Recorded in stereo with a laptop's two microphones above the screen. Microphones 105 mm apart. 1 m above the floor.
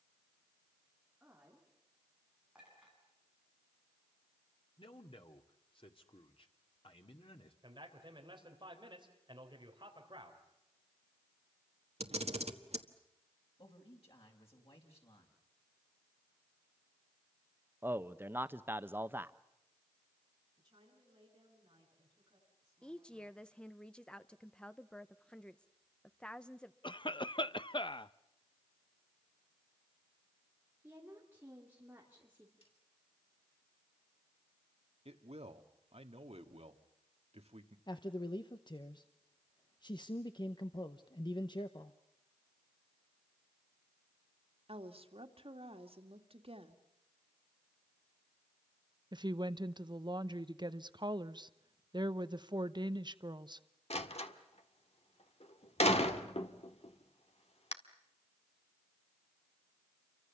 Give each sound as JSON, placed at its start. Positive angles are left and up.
{"t": 1.2, "sound": "a woman speaking", "side_deg": -5, "distance_m": 3.0}
{"t": 2.5, "sound": "a clink", "side_deg": -10, "distance_m": 7.5}
{"t": 4.8, "sound": "a man speaking", "side_deg": 55, "distance_m": 2.0}
{"t": 7.6, "sound": "a man speaking", "side_deg": -45, "distance_m": 3.5}
{"t": 12.0, "sound": "a camera shutter", "side_deg": -80, "distance_m": 1.4}
{"t": 13.6, "sound": "a man speaking", "side_deg": 65, "distance_m": 5.0}
{"t": 17.8, "sound": "a man speaking", "side_deg": -20, "distance_m": 0.9}
{"t": 20.6, "sound": "a woman speaking", "side_deg": -40, "distance_m": 9.0}
{"t": 22.8, "sound": "a woman speaking", "side_deg": 10, "distance_m": 0.6}
{"t": 26.8, "sound": "a cough", "side_deg": 50, "distance_m": 0.6}
{"t": 30.8, "sound": "a woman speaking", "side_deg": -20, "distance_m": 2.5}
{"t": 32.6, "sound": "a snare drum", "side_deg": 65, "distance_m": 7.5}
{"t": 35.0, "sound": "a man speaking", "side_deg": -75, "distance_m": 1.7}
{"t": 37.9, "sound": "a man speaking", "side_deg": 45, "distance_m": 0.9}
{"t": 44.7, "sound": "a woman speaking", "side_deg": -65, "distance_m": 2.0}
{"t": 49.1, "sound": "a woman speaking", "side_deg": -45, "distance_m": 0.8}
{"t": 53.9, "sound": "a door slam", "side_deg": 80, "distance_m": 1.6}